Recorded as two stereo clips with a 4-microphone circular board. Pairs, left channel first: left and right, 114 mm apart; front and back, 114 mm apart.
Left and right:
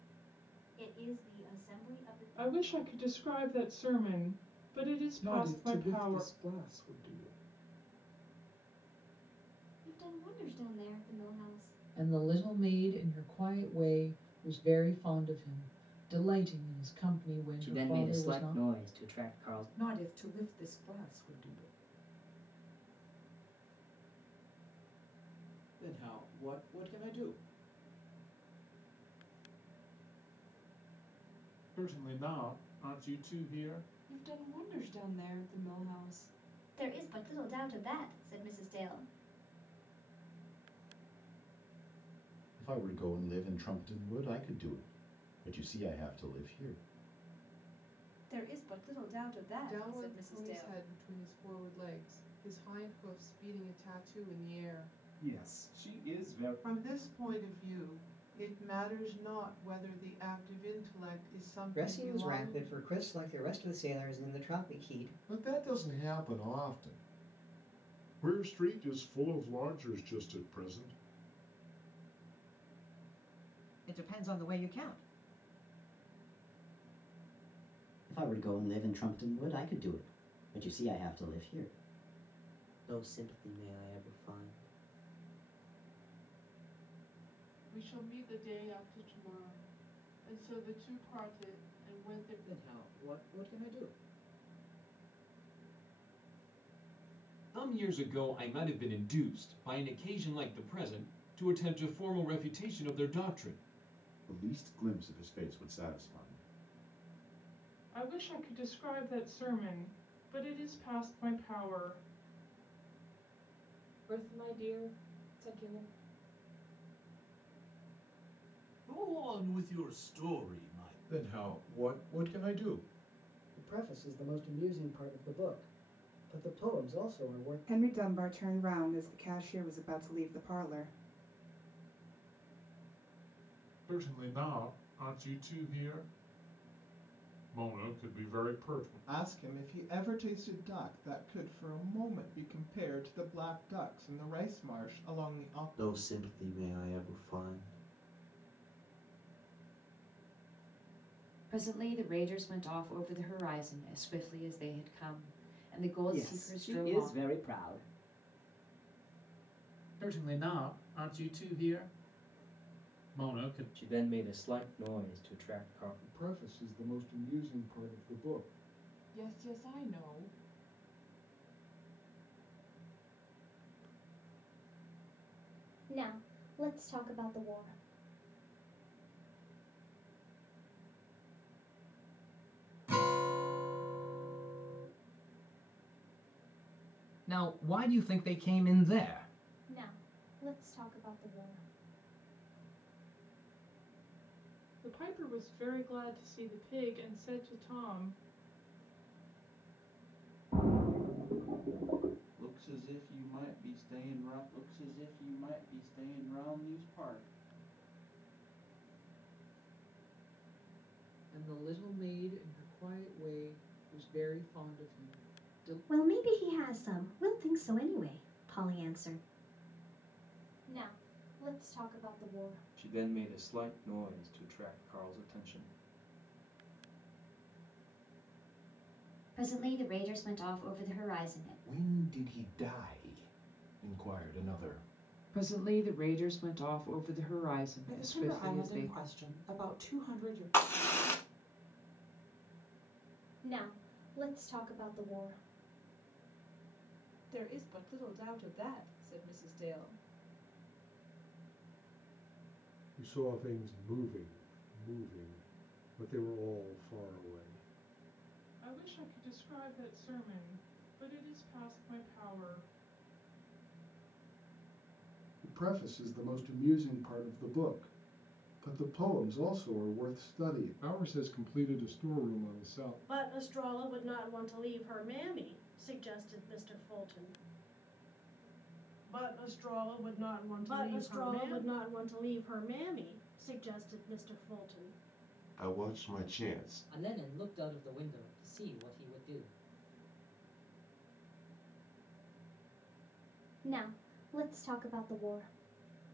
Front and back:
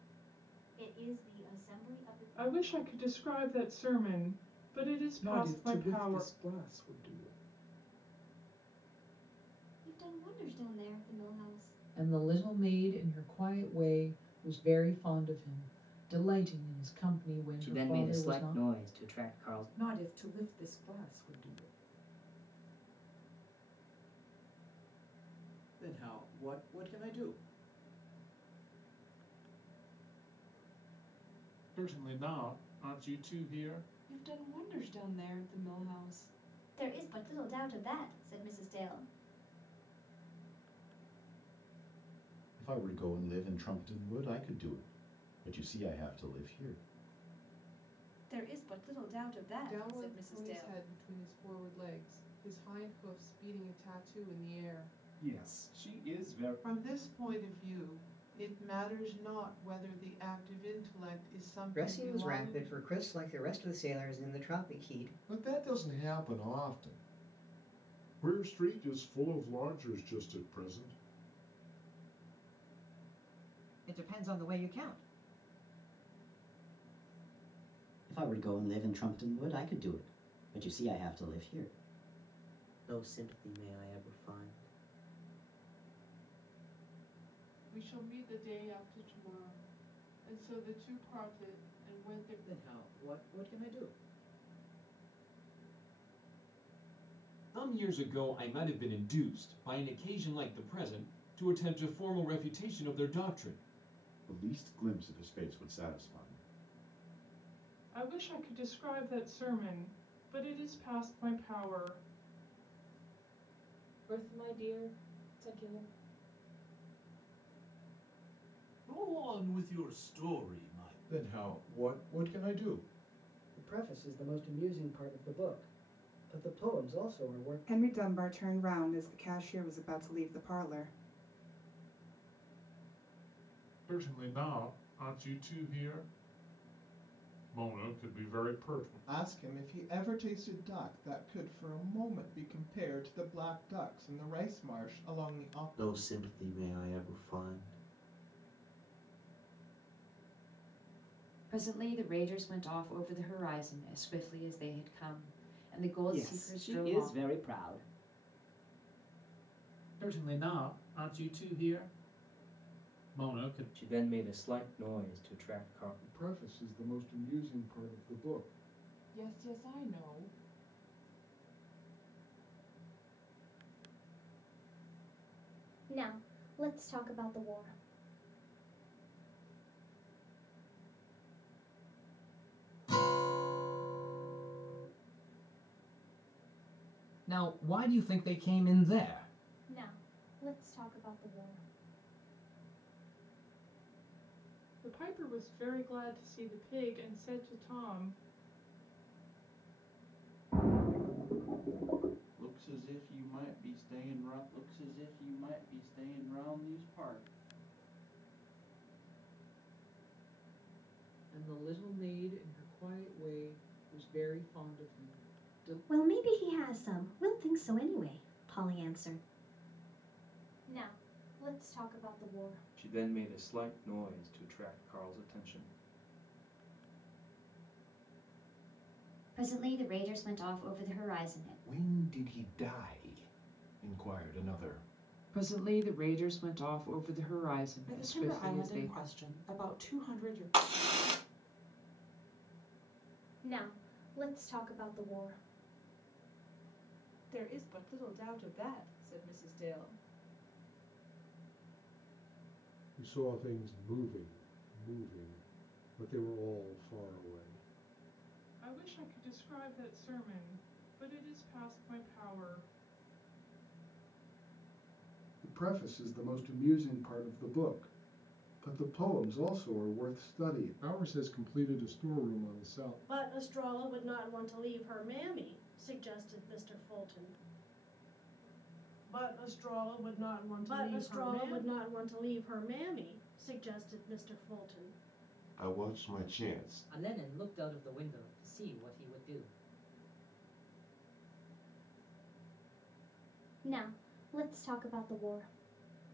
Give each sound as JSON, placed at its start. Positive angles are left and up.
{"t": 0.8, "sound": "a woman speaking", "azimuth_deg": 165, "distance_m": 1.4}
{"t": 2.4, "sound": "a woman speaking", "azimuth_deg": -120, "distance_m": 1.9}
{"t": 5.2, "sound": "a woman speaking", "azimuth_deg": -120, "distance_m": 2.0}
{"t": 9.8, "sound": "a woman speaking", "azimuth_deg": -150, "distance_m": 1.8}
{"t": 11.9, "sound": "a woman speaking", "azimuth_deg": -100, "distance_m": 1.8}
{"t": 17.6, "sound": "a man speaking", "azimuth_deg": -90, "distance_m": 1.8}
{"t": 19.8, "sound": "a woman speaking", "azimuth_deg": 35, "distance_m": 1.0}
{"t": 25.8, "sound": "a man speaking", "azimuth_deg": -90, "distance_m": 1.9}
{"t": 31.8, "sound": "a man speaking", "azimuth_deg": 100, "distance_m": 1.2}
{"t": 34.1, "sound": "a woman speaking", "azimuth_deg": -90, "distance_m": 1.4}
{"t": 36.8, "sound": "a woman speaking", "azimuth_deg": -35, "distance_m": 1.5}
{"t": 42.6, "sound": "a man speaking", "azimuth_deg": 50, "distance_m": 1.0}
{"t": 48.3, "sound": "a woman speaking", "azimuth_deg": -80, "distance_m": 1.2}
{"t": 49.7, "sound": "a woman speaking", "azimuth_deg": -135, "distance_m": 1.6}
{"t": 55.2, "sound": "a man speaking", "azimuth_deg": -145, "distance_m": 1.8}
{"t": 56.6, "sound": "a woman speaking", "azimuth_deg": -85, "distance_m": 1.4}
{"t": 61.8, "sound": "a man speaking", "azimuth_deg": -85, "distance_m": 2.0}
{"t": 65.3, "sound": "a man speaking", "azimuth_deg": 55, "distance_m": 1.0}
{"t": 68.2, "sound": "a man speaking", "azimuth_deg": 5, "distance_m": 1.1}
{"t": 73.9, "sound": "a woman speaking", "azimuth_deg": 140, "distance_m": 1.7}
{"t": 78.1, "sound": "a man speaking", "azimuth_deg": 115, "distance_m": 1.0}
{"t": 82.9, "sound": "a man speaking", "azimuth_deg": -110, "distance_m": 1.8}
{"t": 87.7, "sound": "a woman speaking", "azimuth_deg": 150, "distance_m": 1.5}
{"t": 92.5, "sound": "a man speaking", "azimuth_deg": -110, "distance_m": 1.7}
{"t": 97.5, "sound": "a man speaking", "azimuth_deg": -10, "distance_m": 1.1}
{"t": 104.3, "sound": "a man speaking", "azimuth_deg": -115, "distance_m": 1.2}
{"t": 107.9, "sound": "a woman speaking", "azimuth_deg": 160, "distance_m": 1.4}
{"t": 114.1, "sound": "a woman speaking", "azimuth_deg": -150, "distance_m": 1.6}
{"t": 118.9, "sound": "a man speaking", "azimuth_deg": -160, "distance_m": 1.4}
{"t": 121.1, "sound": "a man speaking", "azimuth_deg": -170, "distance_m": 1.4}
{"t": 123.6, "sound": "a man speaking", "azimuth_deg": -110, "distance_m": 2.0}
{"t": 127.7, "sound": "a woman speaking", "azimuth_deg": -90, "distance_m": 1.9}
{"t": 133.9, "sound": "a man speaking", "azimuth_deg": -65, "distance_m": 1.1}
{"t": 139.1, "sound": "a woman speaking", "azimuth_deg": -150, "distance_m": 1.8}
{"t": 145.8, "sound": "a man speaking", "azimuth_deg": -125, "distance_m": 1.9}
{"t": 151.5, "sound": "a woman speaking", "azimuth_deg": -40, "distance_m": 1.0}
{"t": 156.1, "sound": "a man speaking", "azimuth_deg": 100, "distance_m": 1.2}
{"t": 160.0, "sound": "a man speaking", "azimuth_deg": 25, "distance_m": 1.0}
{"t": 163.8, "sound": "a man speaking", "azimuth_deg": -90, "distance_m": 1.9}
{"t": 166.0, "sound": "a man speaking", "azimuth_deg": -105, "distance_m": 2.0}
{"t": 169.1, "sound": "a woman speaking", "azimuth_deg": 10, "distance_m": 1.6}
{"t": 175.9, "sound": "a woman speaking", "azimuth_deg": -115, "distance_m": 2.0}
{"t": 182.9, "sound": "a guitar", "azimuth_deg": -30, "distance_m": 0.9}
{"t": 187.3, "sound": "a man speaking", "azimuth_deg": 20, "distance_m": 1.3}
{"t": 189.7, "sound": "a woman speaking", "azimuth_deg": -65, "distance_m": 1.3}
{"t": 194.8, "sound": "a woman speaking", "azimuth_deg": -120, "distance_m": 1.8}
{"t": 200.5, "sound": "a splash", "azimuth_deg": -90, "distance_m": 0.7}
{"t": 202.4, "sound": "a man speaking", "azimuth_deg": -95, "distance_m": 1.1}
{"t": 204.5, "sound": "a man speaking", "azimuth_deg": 120, "distance_m": 1.5}
{"t": 211.3, "sound": "a woman speaking", "azimuth_deg": -120, "distance_m": 1.6}
{"t": 215.9, "sound": "a woman speaking", "azimuth_deg": -125, "distance_m": 1.1}
{"t": 220.7, "sound": "a woman speaking", "azimuth_deg": -90, "distance_m": 1.5}
{"t": 222.8, "sound": "a man speaking", "azimuth_deg": -70, "distance_m": 1.6}
{"t": 229.4, "sound": "a woman speaking", "azimuth_deg": 145, "distance_m": 1.4}
{"t": 231.6, "sound": "a man speaking", "azimuth_deg": -85, "distance_m": 2.0}
{"t": 235.3, "sound": "a woman speaking", "azimuth_deg": 95, "distance_m": 1.1}
{"t": 237.9, "sound": "a woman speaking", "azimuth_deg": -80, "distance_m": 1.4}
{"t": 240.5, "sound": "a crack", "azimuth_deg": 155, "distance_m": 0.5}
{"t": 243.4, "sound": "a woman speaking", "azimuth_deg": -95, "distance_m": 2.0}
{"t": 247.3, "sound": "a woman speaking", "azimuth_deg": -70, "distance_m": 1.3}
{"t": 253.0, "sound": "a man speaking", "azimuth_deg": 5, "distance_m": 1.0}
{"t": 258.6, "sound": "a woman speaking", "azimuth_deg": -100, "distance_m": 2.0}
{"t": 265.4, "sound": "a man speaking", "azimuth_deg": -65, "distance_m": 1.5}
{"t": 270.8, "sound": "a man speaking", "azimuth_deg": 155, "distance_m": 1.4}
{"t": 273.0, "sound": "a woman speaking", "azimuth_deg": -170, "distance_m": 1.3}
{"t": 279.1, "sound": "a woman speaking", "azimuth_deg": -35, "distance_m": 1.3}
{"t": 280.6, "sound": "a woman speaking", "azimuth_deg": -150, "distance_m": 1.7}
{"t": 285.6, "sound": "a man speaking", "azimuth_deg": 15, "distance_m": 1.7}
{"t": 286.9, "sound": "a man speaking", "azimuth_deg": -110, "distance_m": 1.8}
{"t": 293.6, "sound": "a woman speaking", "azimuth_deg": -130, "distance_m": 1.2}